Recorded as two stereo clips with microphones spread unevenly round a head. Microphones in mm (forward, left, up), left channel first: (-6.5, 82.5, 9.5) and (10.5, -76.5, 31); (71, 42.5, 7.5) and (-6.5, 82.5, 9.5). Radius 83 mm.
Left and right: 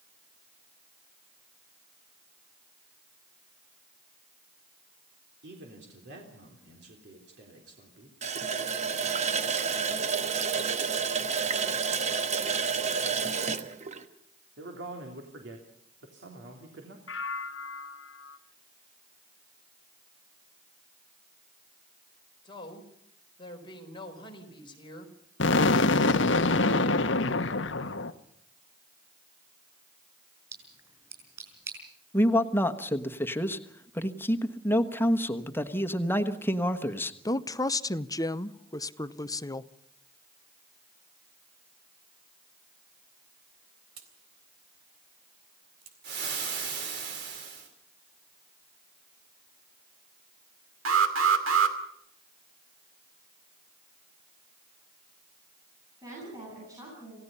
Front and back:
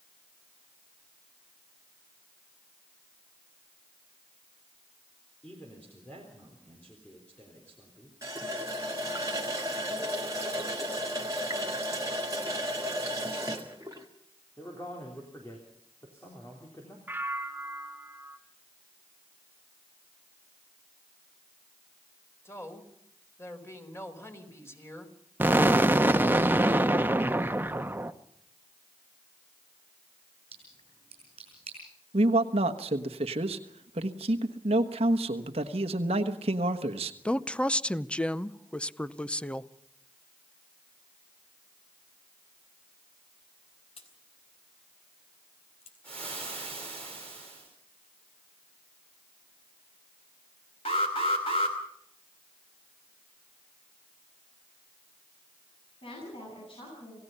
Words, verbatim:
Even as to that, mum, answered the ecstatic Slumpy. They were gone and would forget, but somehow he could not. So, there being no honeybees here, we wot not, said the fishers, but he keepeth no counsel but that he is a knight of King Arthur's. Don't trust him, Jim, whispered Lucille. Found it after chocolate.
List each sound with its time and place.
5.4 s a man speaking: 110° right, 3.5 m
8.2 s a running tap: 135° right, 1.2 m
14.6 s a man speaking: 100° right, 3.5 m
17.1 s a bell: 85° left, 2 m
22.4 s a woman speaking: 35° left, 4.5 m
25.4 s an explosion: 85° left, 1.0 m
30.5 s a splash: 155° right, 6 m
32.1 s a man speaking: 170° left, 1.2 m
37.2 s a woman speaking: 45° left, 0.8 m
44.0 s a crack: 45° right, 3.5 m
46.0 s frying: 110° right, 4.5 m
50.9 s an alarm: 85° right, 2.5 m
56.0 s a woman speaking: 15° right, 9 m